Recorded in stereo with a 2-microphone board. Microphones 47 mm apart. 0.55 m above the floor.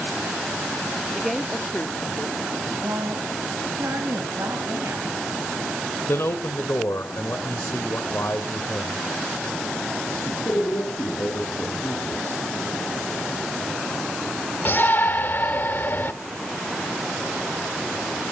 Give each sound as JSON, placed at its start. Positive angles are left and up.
{"t": 1.1, "sound": "a woman speaking", "side_deg": -10, "distance_m": 0.8}
{"t": 2.8, "sound": "a woman speaking", "side_deg": -75, "distance_m": 3.5}
{"t": 6.1, "sound": "a man speaking", "side_deg": 60, "distance_m": 2.0}
{"t": 10.1, "sound": "a man speaking", "side_deg": 60, "distance_m": 9.5}
{"t": 14.7, "sound": "a shout", "side_deg": 45, "distance_m": 1.2}